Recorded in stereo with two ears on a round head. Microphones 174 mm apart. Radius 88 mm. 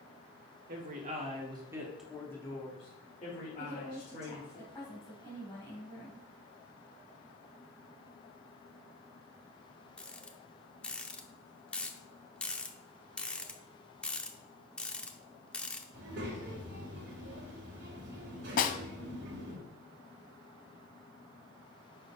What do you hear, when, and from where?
0.7 s a man speaking: 50° right (ahead or behind), 1.8 m; by 4.6 s 55° left (ahead or behind), 3 m
3.6 s a woman speaking: 15° left (ahead or behind), 3.5 m
10.0 s a rattle: 5° left (ahead or behind), 0.6 m
15.9 s a child speaking: 60° right (ahead or behind), 2 m
18.6 s a snare drum: 45° left (ahead or behind), 0.6 m